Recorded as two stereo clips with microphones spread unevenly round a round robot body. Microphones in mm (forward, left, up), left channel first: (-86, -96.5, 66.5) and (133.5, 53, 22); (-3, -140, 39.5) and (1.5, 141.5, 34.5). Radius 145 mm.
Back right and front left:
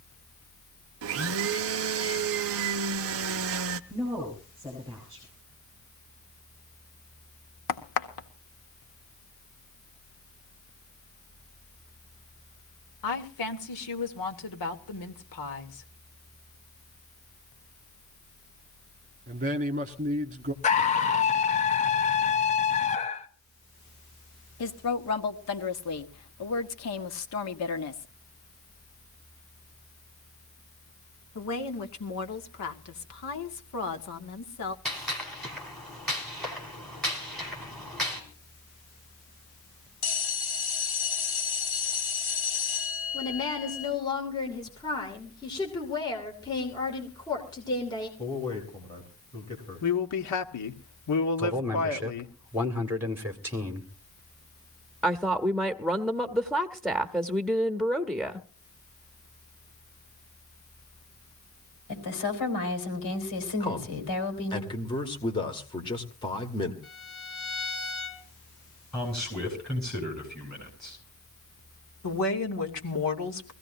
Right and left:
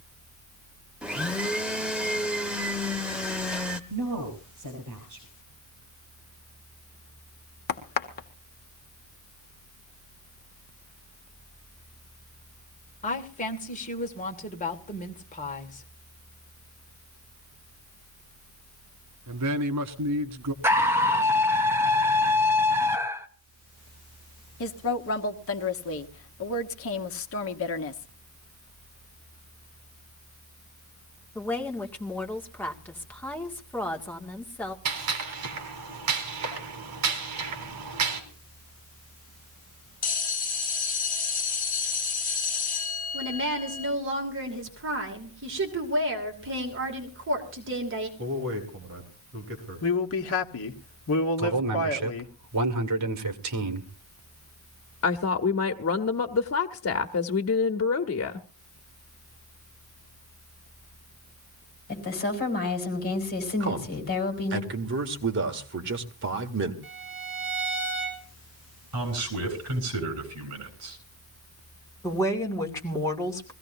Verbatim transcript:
No, said the badger. I fancy she was wanted about the mince pies. And then he must needs go. His throat rumbled thunderously. The words came with stormy bitterness. The way in which mortals practice pious frauds on themselves. When a man is no longer in his prime, he should beware of paying ardent court to Dame Diana. Go away, comrade. We'll get her. We will be happy. We will Total live quietly. one hundred fifteen. I thought we might run them up the Flagstaff as we did in Barodia. If the silver miasm gains the ascendancy, Come there will be no... and converse with us for just five minutes. Tom Swift considered a few minutes. The way in which mortals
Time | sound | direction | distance
1.0 | a blender | 5° left | 0.5 m
3.9 | a woman speaking | 110° left | 6.5 m
7.7 | a crack | 145° right | 1.8 m
13.0 | a woman speaking | 155° right | 2.5 m
19.3 | a man speaking | 90° left | 1.7 m
20.6 | a scream | 160° left | 1.0 m
24.6 | a woman speaking | 125° right | 1.4 m
31.4 | a woman speaking | 175° right | 2.5 m
34.9 | a gunshot | 125° left | 3.5 m
40.0 | a bell | 150° right | 6.5 m
43.1 | a woman speaking | 135° left | 3 m
48.2 | a man speaking | 135° left | 3.5 m
49.8 | a man speaking | 130° right | 1.7 m
51.4 | a man speaking | 115° left | 2 m
55.0 | a woman speaking | 50° right | 1.1 m
61.9 | a woman speaking | 150° right | 4.5 m
63.6 | a man speaking | 140° left | 2 m
66.8 | a violin | 135° left | 3.5 m
68.9 | a man speaking | 125° left | 7.5 m
72.0 | a woman speaking | 170° right | 3 m